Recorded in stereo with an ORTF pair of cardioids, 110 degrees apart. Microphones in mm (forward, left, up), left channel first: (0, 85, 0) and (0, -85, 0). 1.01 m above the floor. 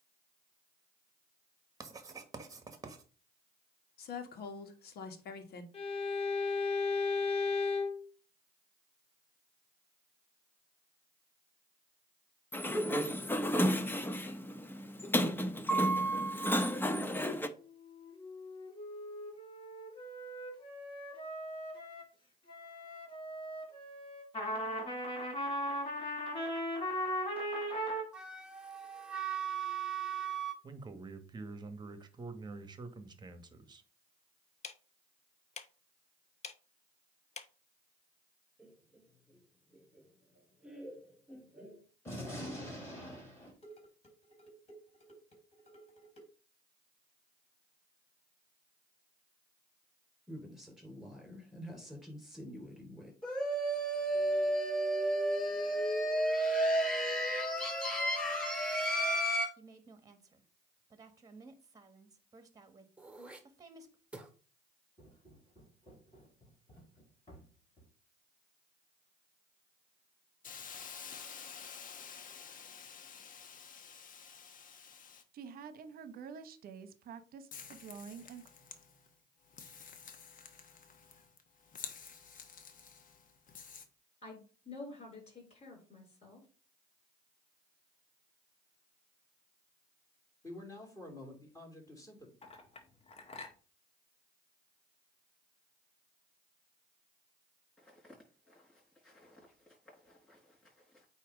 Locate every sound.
1.8 s writing: 20° right, 1.3 m
4.0 s a woman speaking: 65° left, 1.5 m
5.7 s a violin: 35° left, 1.8 m
12.5 s a sliding door: 10° left, 0.8 m
17.6 s a flute: 30° left, 3 m
24.3 s a trumpet: 30° left, 3 m
28.1 s a flute: 5° right, 0.9 m
30.6 s a man speaking: 25° right, 1.2 m
34.6 s ticking: 40° left, 0.8 m
38.6 s laughter: straight ahead, 3 m
42.0 s a gunshot: 15° left, 4.5 m
43.6 s dishes clattering: 35° left, 3.5 m
50.3 s a woman speaking: straight ahead, 3.5 m
53.2 s a scream: 5° left, 4.5 m
59.6 s a woman speaking: 20° right, 1.3 m
63.0 s throat clearing: 5° right, 1.4 m
65.0 s footsteps: 30° left, 5 m
70.4 s a hiss: 50° left, 1.1 m
75.3 s a woman speaking: 60° right, 1.0 m
77.5 s frying: 50° left, 1.1 m
84.2 s a woman speaking: 35° left, 4.5 m
90.4 s a man speaking: 20° left, 3 m
92.4 s a clink: 35° left, 1.7 m
97.8 s footsteps: 5° left, 4.5 m